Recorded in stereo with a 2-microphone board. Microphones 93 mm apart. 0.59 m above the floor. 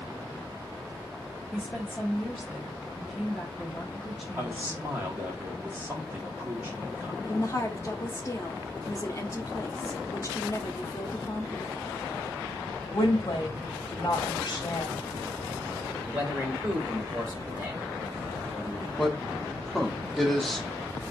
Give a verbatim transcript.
He spent some years there and came back remarkably changed. I smiled at her with something approaching confidence. In the heart of Douglasdale was an empty place which could never be filled with concrete. Gwynplaine did not understand. Whether in food in the course of the day. But, huh, it is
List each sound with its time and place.
1.5 s a woman speaking: 5° left (ahead or behind), 0.8 m
4.3 s a man speaking: 25° right (ahead or behind), 1.4 m
7.2 s a woman speaking: 35° left (ahead or behind), 0.7 m
12.9 s a woman speaking: 50° left (ahead or behind), 1.1 m
16.1 s a man speaking: 30° right (ahead or behind), 1.8 m
19.0 s a man speaking: 5° left (ahead or behind), 0.8 m